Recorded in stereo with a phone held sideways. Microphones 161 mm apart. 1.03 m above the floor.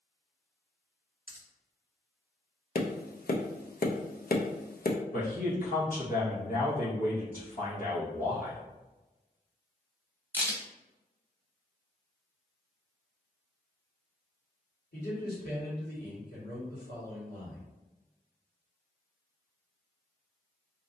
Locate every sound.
1.3 s a pop: 65° left (ahead or behind), 1.5 m
2.8 s tapping: 70° left (ahead or behind), 0.5 m
5.1 s a man speaking: 60° left (ahead or behind), 1.2 m
10.3 s a crack: 10° right (ahead or behind), 1.1 m
14.9 s a man speaking: 70° left (ahead or behind), 1.8 m